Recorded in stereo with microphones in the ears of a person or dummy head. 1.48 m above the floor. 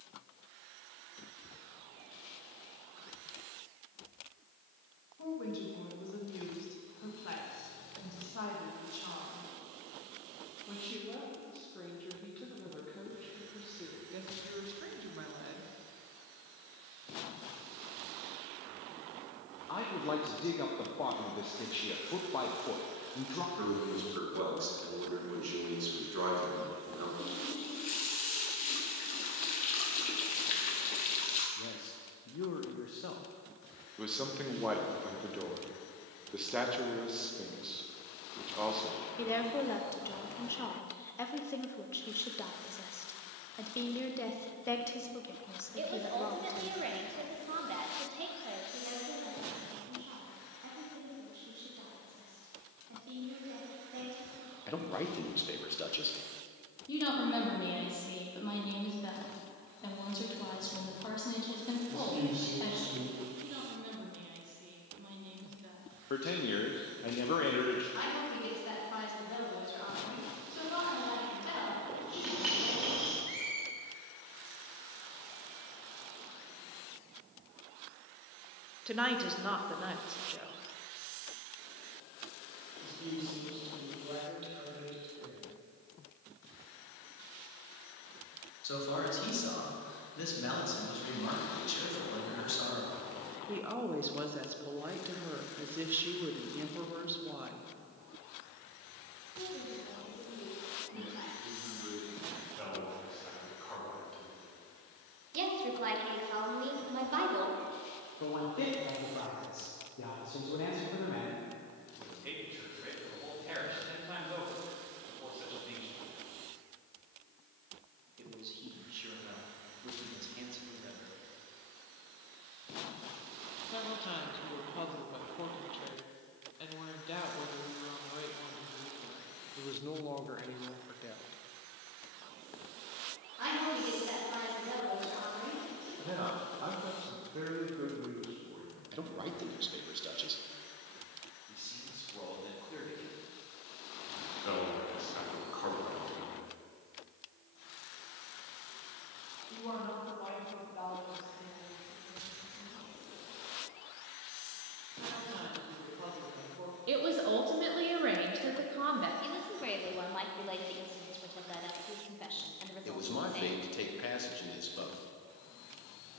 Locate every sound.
5.2 s a woman speaking: 80° left, 1.8 m
10.7 s a woman speaking: 10° left (ahead or behind), 1.2 m
14.1 s a woman speaking: 60° right (ahead or behind), 0.7 m
19.7 s a man speaking: 20° left (ahead or behind), 0.5 m
23.6 s a man speaking: 85° right, 1.9 m
27.2 s a running tap: 45° left (ahead or behind), 0.9 m
31.6 s a man speaking: 70° left (ahead or behind), 0.5 m
34.0 s a man speaking: 5° right (ahead or behind), 1.0 m
39.2 s a woman speaking: 15° left (ahead or behind), 0.8 m
45.8 s a woman speaking: 40° right (ahead or behind), 0.8 m
48.7 s a woman speaking: 60° right (ahead or behind), 1.7 m
54.7 s a man speaking: 15° left (ahead or behind), 0.8 m
56.9 s a woman speaking: 25° left (ahead or behind), 1.6 m
61.9 s a man speaking: 50° right (ahead or behind), 1.5 m
63.4 s a woman speaking: 45° right (ahead or behind), 1.0 m
66.1 s a man speaking: 45° left (ahead or behind), 0.5 m
67.9 s a woman speaking: 85° left, 2 m
71.9 s writing: 10° right (ahead or behind), 1.3 m
73.3 s a squeak: 45° right (ahead or behind), 1.1 m
78.9 s a woman speaking: 5° right (ahead or behind), 0.6 m
82.8 s a man speaking: 35° right (ahead or behind), 3 m
88.6 s a man speaking: 75° left (ahead or behind), 1.9 m
93.5 s a woman speaking: 10° right (ahead or behind), 0.8 m
99.4 s a woman speaking: 45° left (ahead or behind), 1.7 m
100.8 s a man speaking: 85° right, 3 m
102.3 s a man speaking: 5° left (ahead or behind), 3 m
105.3 s a woman speaking: 45° right (ahead or behind), 1.2 m
108.2 s a man speaking: 75° left (ahead or behind), 1.2 m
112.0 s a man speaking: 10° right (ahead or behind), 1.9 m
118.2 s a man speaking: 50° right (ahead or behind), 1.5 m
123.7 s a woman speaking: 35° left (ahead or behind), 0.7 m
129.6 s a man speaking: 20° left (ahead or behind), 0.6 m
133.4 s a woman speaking: 70° right (ahead or behind), 2 m
136.0 s a man speaking: 40° right (ahead or behind), 0.8 m
138.9 s a man speaking: 25° right (ahead or behind), 1.0 m
141.5 s a man speaking: 15° left (ahead or behind), 2.0 m
144.2 s a man speaking: 75° left (ahead or behind), 1.5 m
149.5 s a woman speaking: 45° left (ahead or behind), 2.5 m
155.0 s a woman speaking: 50° right (ahead or behind), 1.4 m
156.9 s a woman speaking: 65° right (ahead or behind), 0.6 m
159.2 s a woman speaking: 10° left (ahead or behind), 1.2 m
162.8 s a man speaking: 70° left (ahead or behind), 0.9 m